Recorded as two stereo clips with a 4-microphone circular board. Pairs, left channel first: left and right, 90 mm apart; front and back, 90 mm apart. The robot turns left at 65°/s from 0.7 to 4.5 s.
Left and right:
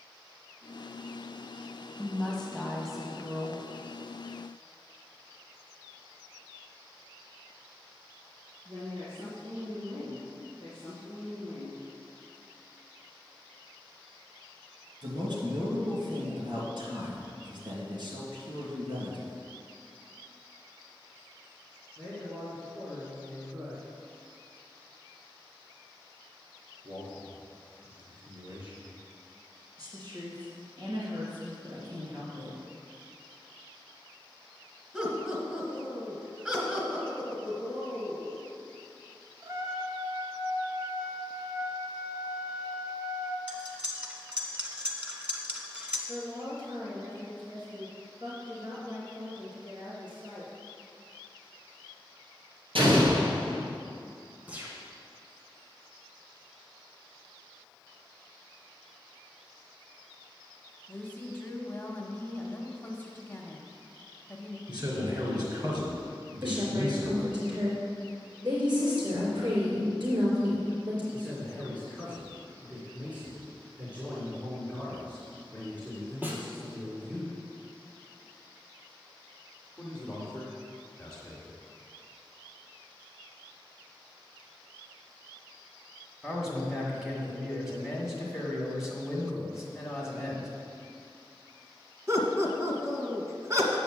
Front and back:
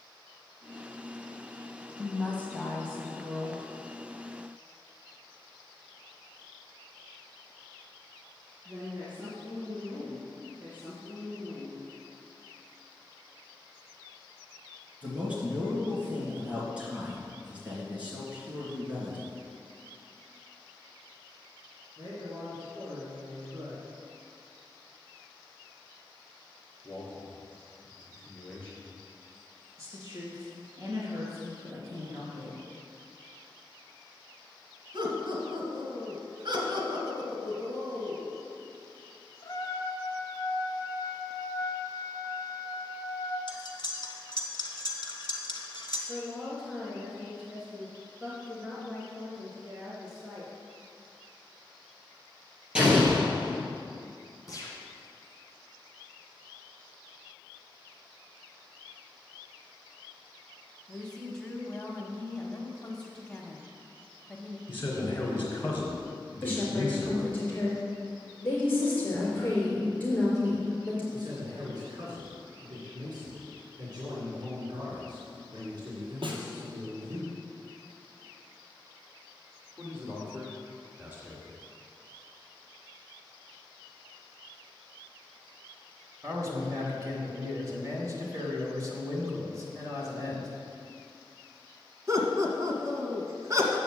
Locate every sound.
2.0 s a woman speaking: 50° left, 1.1 m; by 3.6 s 55° right, 1.1 m
8.7 s a woman speaking: 110° right, 3 m
15.0 s a man speaking: 105° right, 2.5 m
22.0 s a man speaking: 150° right, 2 m
26.8 s a man speaking: 70° right, 3 m
29.8 s a woman speaking: 130° right, 3 m
34.9 s laughter: 170° right, 2.5 m
39.4 s a trumpet: 45° right, 1.0 m
43.5 s cutlery clinking: 15° right, 1.1 m
46.1 s a woman speaking: 100° right, 3.5 m
52.8 s an explosion: 100° right, 3 m
54.5 s a gunshot: 25° right, 2.0 m
60.9 s a woman speaking: 60° left, 1.0 m
64.7 s a man speaking: 60° right, 3 m
66.4 s a woman speaking: 65° right, 3.5 m
71.1 s a man speaking: 160° right, 2 m
76.2 s a snare drum: 160° right, 1.6 m
79.8 s a man speaking: 140° left, 1.6 m
86.2 s a man speaking: 170° right, 1.9 m
92.1 s laughter: 135° right, 1.6 m